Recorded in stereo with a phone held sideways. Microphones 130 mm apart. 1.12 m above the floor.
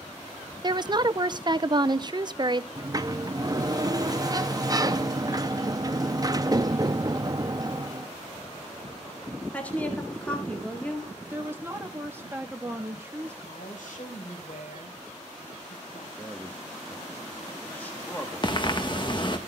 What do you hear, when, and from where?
0.6 s a woman speaking: 35° right (ahead or behind), 0.5 m
2.8 s a sliding door: 30° right (ahead or behind), 0.5 m
9.5 s a woman speaking: 10° left (ahead or behind), 2 m
11.3 s a woman speaking: 20° right (ahead or behind), 1.5 m
13.4 s a woman speaking: 80° left, 4.5 m
16.2 s a man speaking: 15° left (ahead or behind), 1.1 m
18.4 s breathing: 35° left (ahead or behind), 1.2 m